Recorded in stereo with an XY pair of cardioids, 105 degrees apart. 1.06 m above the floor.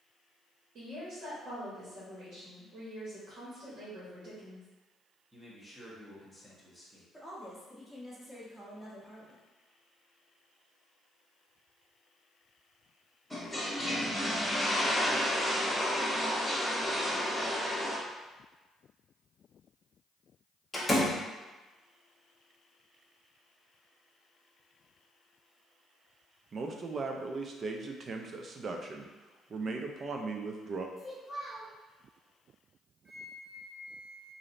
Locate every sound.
0.8 s a woman speaking: 65° right, 1.6 m
5.3 s a man speaking: 10° right, 1.3 m
7.1 s a woman speaking: 5° left, 1.3 m
13.3 s a toilet flushing: straight ahead, 1.3 m
20.7 s a door slam: 5° left, 1.3 m
26.5 s a man speaking: 40° right, 0.6 m
31.0 s a child speaking: 10° left, 1.4 m
33.0 s a flute: 5° left, 1.0 m